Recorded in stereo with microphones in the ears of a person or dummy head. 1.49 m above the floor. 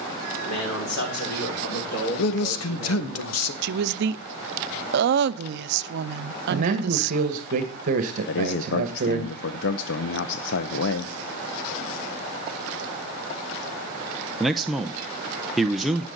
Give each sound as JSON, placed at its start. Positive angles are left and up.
{"t": 0.4, "sound": "a man speaking", "side_deg": 70, "distance_m": 5.5}
{"t": 2.2, "sound": "a man speaking", "side_deg": 85, "distance_m": 1.7}
{"t": 3.6, "sound": "a woman speaking", "side_deg": -60, "distance_m": 0.7}
{"t": 6.5, "sound": "a man speaking", "side_deg": -45, "distance_m": 1.7}
{"t": 8.3, "sound": "a man speaking", "side_deg": 65, "distance_m": 0.7}
{"t": 14.4, "sound": "a man speaking", "side_deg": 0, "distance_m": 0.7}